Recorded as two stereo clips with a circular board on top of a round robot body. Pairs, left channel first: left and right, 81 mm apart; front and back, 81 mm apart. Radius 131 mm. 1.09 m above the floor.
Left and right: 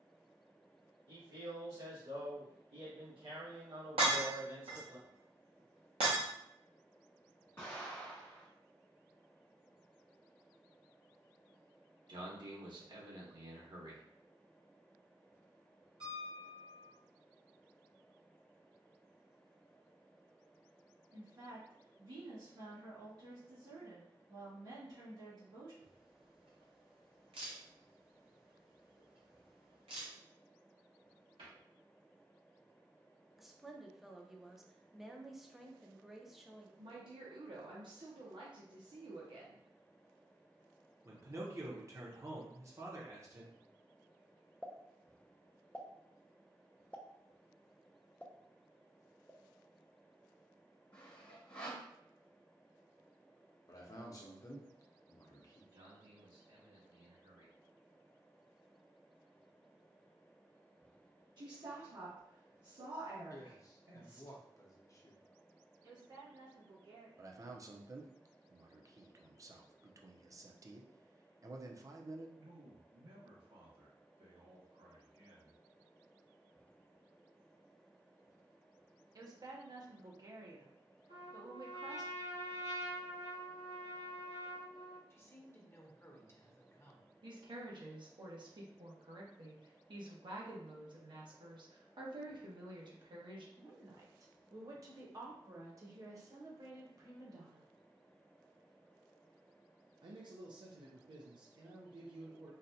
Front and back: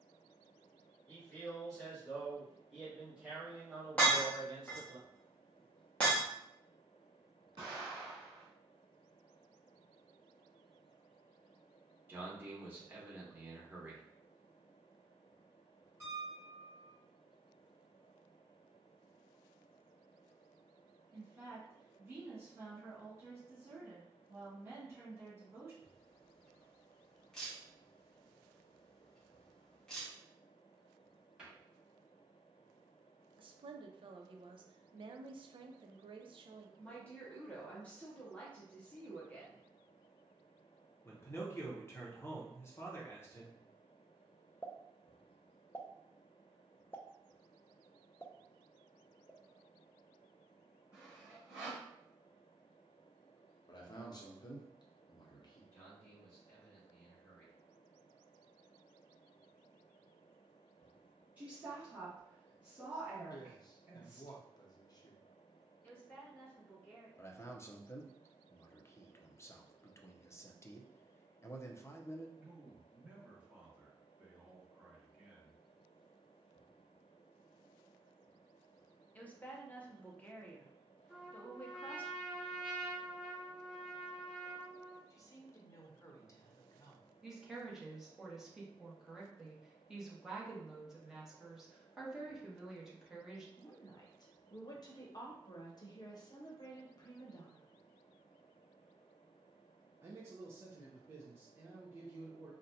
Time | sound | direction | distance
1.1 | a man speaking | 70° right | 1.8 m
4.0 | breaking glass | 75° right | 0.6 m
7.6 | an explosion | 150° left | 0.9 m
12.1 | a man speaking | 115° right | 1.2 m
16.0 | a piano | 120° right | 1.1 m
21.1 | a woman speaking | 120° right | 1.9 m
25.8 | a camera shutter | 80° right | 0.5 m
31.4 | a cupboard door | 100° right | 1.6 m
33.4 | a woman speaking | straight behind | 0.6 m
36.8 | a woman speaking | 75° right | 0.8 m
41.0 | a man speaking | 50° right | 0.9 m
44.6 | a pop | 30° left | 0.7 m
50.9 | sawing | 105° left | 1.1 m
53.7 | a man speaking | 40° left | 0.7 m
55.7 | a man speaking | 80° right | 1.6 m
61.4 | a woman speaking | 110° right | 1.2 m
63.3 | a man speaking | 40° left | 0.8 m
65.8 | a woman speaking | 75° right | 1.7 m
67.2 | a man speaking | 50° right | 0.7 m
72.4 | a man speaking | 105° right | 1.2 m
79.2 | a woman speaking | 65° right | 0.7 m
81.1 | a trumpet | 100° right | 1.2 m
85.1 | a woman speaking | 40° left | 1.0 m
87.2 | a woman speaking | 95° right | 1.1 m
93.6 | a woman speaking | 40° right | 0.8 m
100.0 | a man speaking | 120° right | 0.6 m